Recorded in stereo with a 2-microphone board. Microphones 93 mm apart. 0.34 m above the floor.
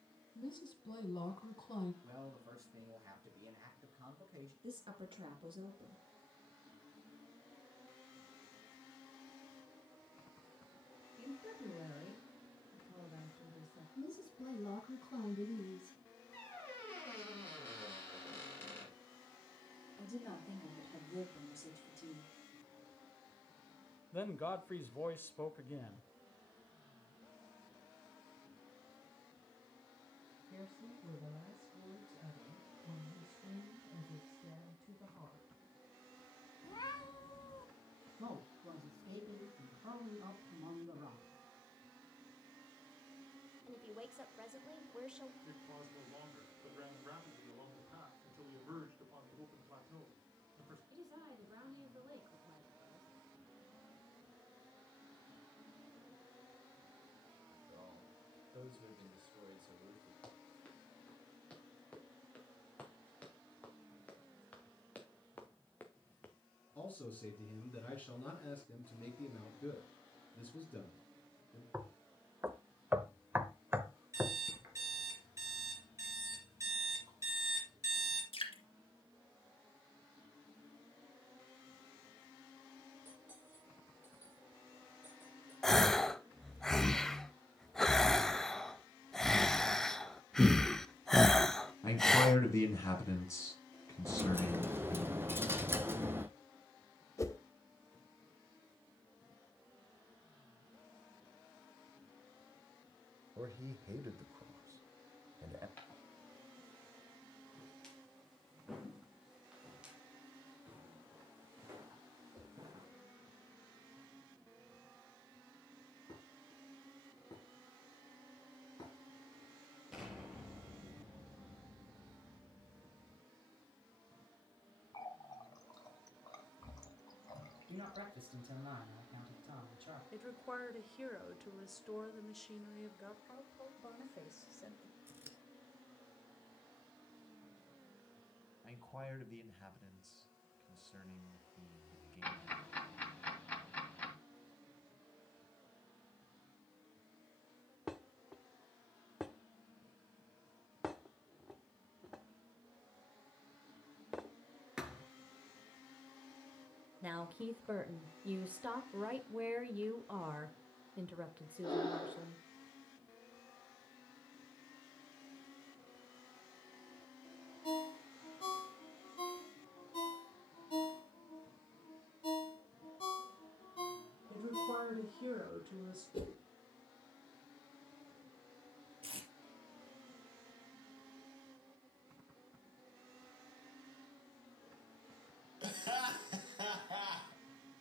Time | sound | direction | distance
0.3 | a woman speaking | 55° left (ahead or behind) | 2 m
2.0 | a man speaking | 40° right (ahead or behind) | 4 m
4.6 | a woman speaking | 70° right (ahead or behind) | 4 m
11.2 | a woman speaking | 5° right (ahead or behind) | 4.5 m
13.9 | a woman speaking | 40° left (ahead or behind) | 3 m
16.3 | a squeak | 25° left (ahead or behind) | 4.5 m
20.0 | a woman speaking | 30° left (ahead or behind) | 5 m
24.1 | a man speaking | 20° left (ahead or behind) | 1.0 m
30.5 | a woman speaking | centre (ahead or behind) | 2.5 m
36.6 | a cat meowing | 55° left (ahead or behind) | 0.7 m
38.2 | a man speaking | 50° right (ahead or behind) | 2.5 m
43.6 | a woman speaking | 10° right (ahead or behind) | 0.9 m
45.4 | a man speaking | 30° right (ahead or behind) | 4 m
50.9 | a woman speaking | 45° right (ahead or behind) | 3.5 m
57.5 | a man speaking | 60° right (ahead or behind) | 4 m
60.2 | running footsteps | 15° left (ahead or behind) | 5.5 m
66.8 | a man speaking | 20° left (ahead or behind) | 4 m
71.7 | knocking | 25° right (ahead or behind) | 0.9 m
74.1 | an alarm clock | 35° right (ahead or behind) | 4 m
78.3 | dripping | 80° left | 2.5 m
83.0 | cutlery clinking | 20° right (ahead or behind) | 8 m
85.6 | a gasp | 5° left (ahead or behind) | 0.5 m
91.8 | a man speaking | 35° left (ahead or behind) | 2.5 m
94.0 | a dropped coin | 25° right (ahead or behind) | 0.8 m
97.2 | a whoosh | 35° left (ahead or behind) | 0.9 m
103.4 | a man speaking | 35° right (ahead or behind) | 1.3 m
105.8 | footsteps | 20° left (ahead or behind) | 5 m
112.3 | a whoosh | 5° right (ahead or behind) | 7.5 m
116.1 | dishes clattering | 50° left (ahead or behind) | 4 m
119.9 | an explosion | 5° right (ahead or behind) | 4.5 m
124.9 | a running tap | 45° left (ahead or behind) | 1.6 m
127.7 | a man speaking | 70° right (ahead or behind) | 4.5 m
130.1 | a woman speaking | centre (ahead or behind) | 1.0 m
133.2 | a woman speaking | 30° left (ahead or behind) | 1.6 m
135.1 | scissors | 25° right (ahead or behind) | 1.3 m
138.6 | a man speaking | centre (ahead or behind) | 1.7 m
142.2 | ticking | 20° left (ahead or behind) | 2 m
147.9 | dishes clattering | 5° right (ahead or behind) | 0.5 m
154.8 | a thud | 5° right (ahead or behind) | 1.3 m
157.0 | a woman speaking | 15° right (ahead or behind) | 1.0 m
161.6 | breathing | 50° left (ahead or behind) | 3.5 m
167.6 | a ringtone | 75° left (ahead or behind) | 1.8 m
174.3 | a woman speaking | 60° right (ahead or behind) | 3.5 m
176.1 | a whoosh | 65° left (ahead or behind) | 2.5 m
179.0 | tape being pulled | 85° right | 1.9 m
185.6 | laughter | 60° right (ahead or behind) | 2 m